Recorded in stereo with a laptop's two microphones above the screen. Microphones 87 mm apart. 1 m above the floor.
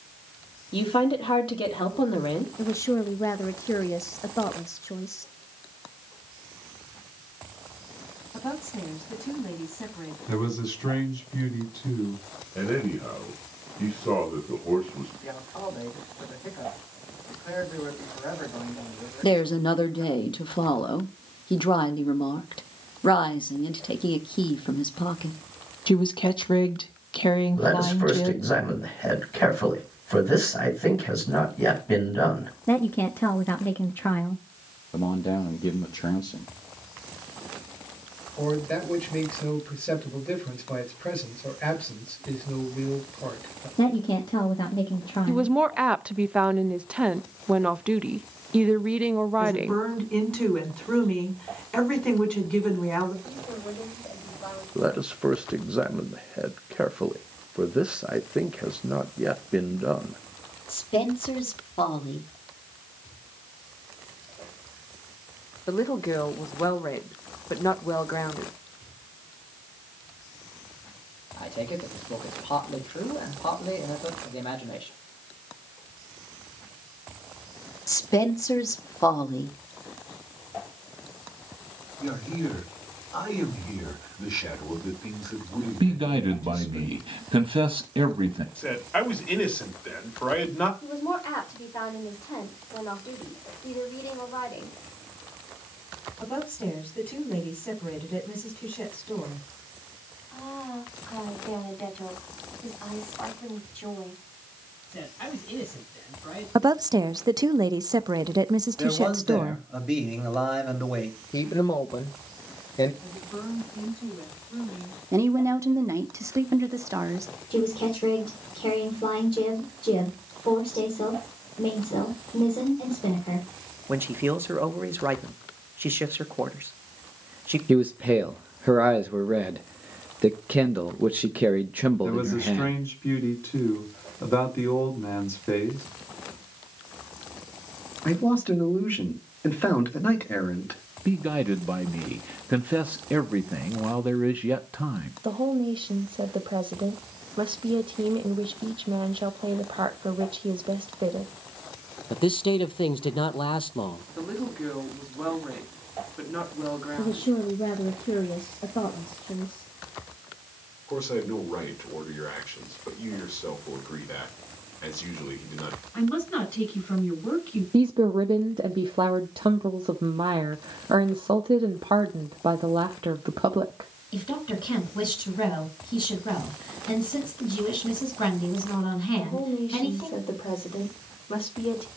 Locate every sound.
0.7 s a woman speaking: 70° left (ahead or behind), 1.9 m
2.6 s a woman speaking: 30° left (ahead or behind), 1.0 m
8.3 s a woman speaking: 30° left (ahead or behind), 6.5 m
10.3 s a man speaking: 40° left (ahead or behind), 6 m
12.6 s a man speaking: 15° left (ahead or behind), 4 m
15.2 s a man speaking: 40° left (ahead or behind), 5.5 m
19.2 s a woman speaking: 60° left (ahead or behind), 0.9 m
25.9 s a woman speaking: 60° left (ahead or behind), 0.7 m
27.6 s a man speaking: 30° left (ahead or behind), 7 m
32.7 s a woman speaking: 20° left (ahead or behind), 1.0 m
34.9 s a man speaking: 45° left (ahead or behind), 0.9 m
38.4 s a man speaking: 15° left (ahead or behind), 4.5 m
43.8 s a woman speaking: 50° left (ahead or behind), 1.1 m
45.3 s a woman speaking: 15° right (ahead or behind), 0.5 m
49.4 s a woman speaking: 15° left (ahead or behind), 3 m
53.2 s a woman speaking: 45° left (ahead or behind), 5.5 m
54.8 s a man speaking: 10° right (ahead or behind), 0.6 m
60.7 s a woman speaking: 75° left (ahead or behind), 1.8 m
65.7 s a woman speaking: 35° left (ahead or behind), 0.7 m
71.4 s a man speaking: 70° left (ahead or behind), 2 m
77.9 s a woman speaking: 35° left (ahead or behind), 1.5 m
82.0 s a man speaking: 40° left (ahead or behind), 6.5 m
85.8 s a man speaking: 70° right (ahead or behind), 0.9 m
88.5 s a man speaking: 15° left (ahead or behind), 1.9 m
90.8 s a woman speaking: 40° left (ahead or behind), 3.5 m
96.2 s a woman speaking: 20° left (ahead or behind), 7 m
100.3 s a woman speaking: 20° left (ahead or behind), 3.5 m
104.9 s a man speaking: 20° left (ahead or behind), 4.5 m
106.5 s a woman speaking: 45° right (ahead or behind), 0.5 m
108.8 s a man speaking: 10° right (ahead or behind), 2.5 m
111.3 s a man speaking: 40° left (ahead or behind), 0.9 m
113.0 s a woman speaking: 25° left (ahead or behind), 6 m
115.1 s a woman speaking: 35° right (ahead or behind), 0.7 m
117.5 s a woman speaking: 55° left (ahead or behind), 2.5 m
123.9 s a man speaking: 25° right (ahead or behind), 0.9 m
127.7 s a man speaking: 20° right (ahead or behind), 0.6 m
132.0 s a man speaking: 25° left (ahead or behind), 2 m
138.1 s a man speaking: 20° left (ahead or behind), 1.5 m
141.1 s a man speaking: 20° right (ahead or behind), 0.6 m
145.2 s a woman speaking: 65° right (ahead or behind), 1.1 m
152.1 s a man speaking: 65° left (ahead or behind), 0.6 m
154.2 s a woman speaking: 5° left (ahead or behind), 2 m
157.0 s a woman speaking: 55° left (ahead or behind), 1.2 m
160.9 s a man speaking: 35° left (ahead or behind), 4 m
165.9 s a woman speaking: 25° left (ahead or behind), 6 m
167.7 s a woman speaking: 60° right (ahead or behind), 0.7 m
174.1 s a woman speaking: 55° left (ahead or behind), 5 m
179.2 s a woman speaking: 80° left, 1.8 m